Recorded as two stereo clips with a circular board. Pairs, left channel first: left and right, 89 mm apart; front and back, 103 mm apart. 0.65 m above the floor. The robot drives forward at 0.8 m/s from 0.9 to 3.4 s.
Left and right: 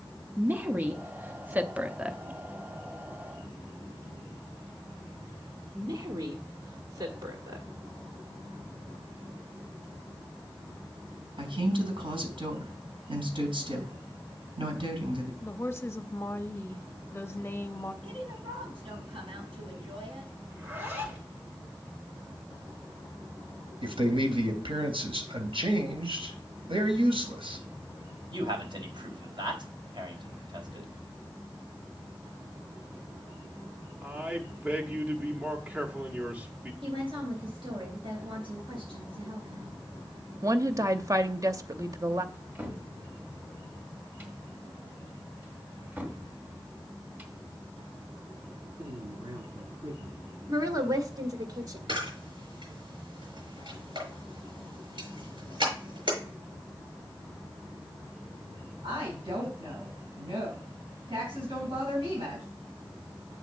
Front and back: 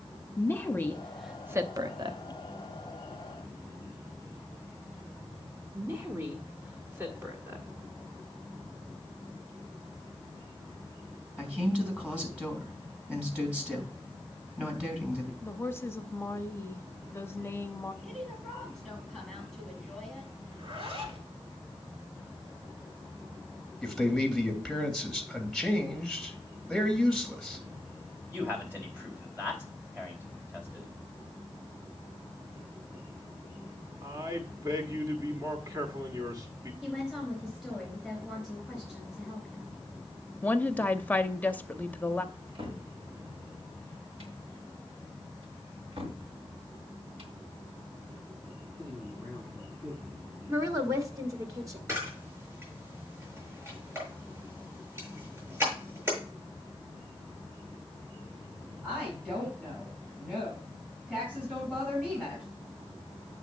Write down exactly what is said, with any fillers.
"Mary!" said Bertha. "Mary!" said Bertha. I came to the closet door and stood still, not doubting that the horses of Marley, those neighing mocking. Maybe the frogs don't come out to enjoy it. If they leave the appearances unchanged, they are useless. You haven't any proof of that, Harrington protested. I beg you to be more careful in your speech. He went on with his story without wanting questions to help him. One had died fighting desperately to the left. Marilla whisked into the kitchen. I don't know. No. Taxes don't bother me much.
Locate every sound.
0.4 s a woman speaking: 45° right, 0.7 m; by 2.2 s 165° right, 1.0 m
5.7 s a woman speaking: 115° right, 1.2 m
11.4 s a man speaking: 100° right, 3 m
15.4 s a woman speaking: 50° left, 0.7 m
18.0 s a woman speaking: 95° right, 4.5 m
20.5 s a zipper: 155° right, 2 m
23.8 s a man speaking: 90° right, 3 m
28.3 s a man speaking: 115° right, 3.5 m
34.0 s a man speaking: 155° right, 1.4 m
36.8 s a woman speaking: 95° right, 3.5 m
40.4 s a woman speaking: 65° right, 0.6 m
42.3 s a cupboard door: 160° right, 1.6 m
48.8 s a man speaking: 105° right, 5 m
50.5 s a woman speaking: 125° right, 1.6 m
51.9 s a camera shutter: 115° right, 6 m
58.8 s a woman speaking: 105° right, 4 m